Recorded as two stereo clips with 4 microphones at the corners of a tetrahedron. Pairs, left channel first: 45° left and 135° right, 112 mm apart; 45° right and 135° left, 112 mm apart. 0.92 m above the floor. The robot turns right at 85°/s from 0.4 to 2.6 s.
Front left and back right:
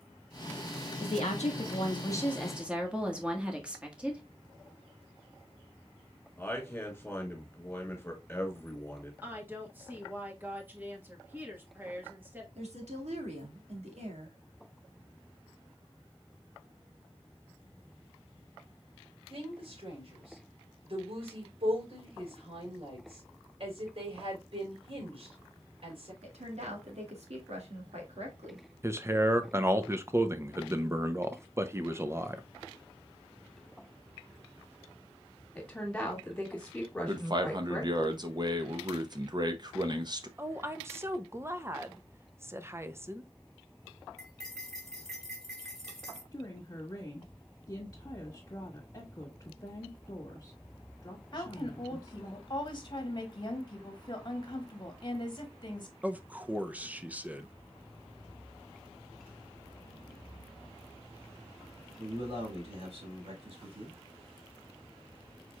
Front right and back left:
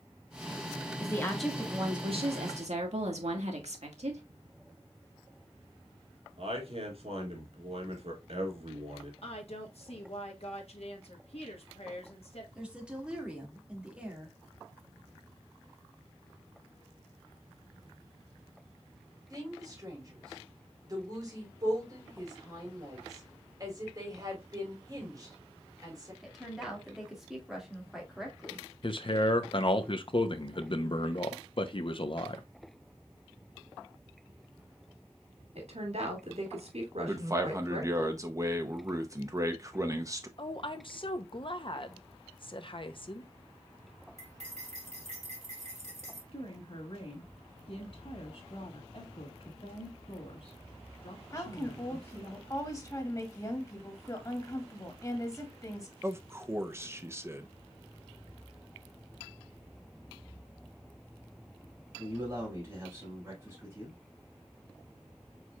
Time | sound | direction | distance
1.0 | a woman speaking | 10° left | 1.4 m
6.4 | a man speaking | 115° left | 2 m
9.2 | a woman speaking | 65° right | 1.3 m
12.6 | a woman speaking | 145° right | 2.0 m
19.3 | a woman speaking | 165° right | 3.5 m
26.2 | a woman speaking | 140° right | 2 m
28.8 | a man speaking | 70° right | 0.6 m
35.5 | a woman speaking | 125° left | 2.5 m
37.1 | a man speaking | 175° right | 0.8 m
40.4 | a woman speaking | 70° right | 0.6 m
44.2 | cutlery clinking | 130° left | 2.5 m
46.3 | a woman speaking | 5° right | 1.6 m
51.3 | a woman speaking | 5° left | 1.4 m
56.0 | a man speaking | 165° left | 0.5 m
62.0 | a man speaking | 155° right | 3.5 m